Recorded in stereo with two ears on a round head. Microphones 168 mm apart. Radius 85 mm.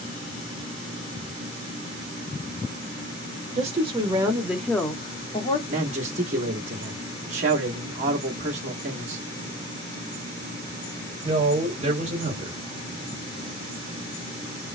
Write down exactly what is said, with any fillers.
Just as we rounded the hill, a horse... Men gesticulated to him, shouted audible personal things. No, there was another.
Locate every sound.
3.5 s a woman speaking: 40° right (ahead or behind), 1.0 m; by 5.6 s 40° left (ahead or behind), 0.9 m
5.7 s a man speaking: 40° right (ahead or behind), 1.3 m
11.2 s a man speaking: 35° right (ahead or behind), 1.6 m